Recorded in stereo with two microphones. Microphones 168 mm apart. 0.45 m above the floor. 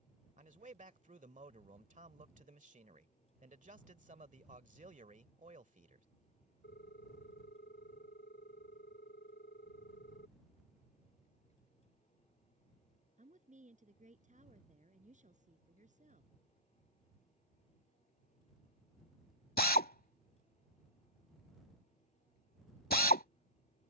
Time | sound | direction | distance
0.4 | a man speaking | 50° right (ahead or behind) | ?
6.6 | a ringtone | 80° left | ?
13.2 | a woman speaking | 45° right (ahead or behind) | ?
19.6 | a drill | 65° left (ahead or behind) | ?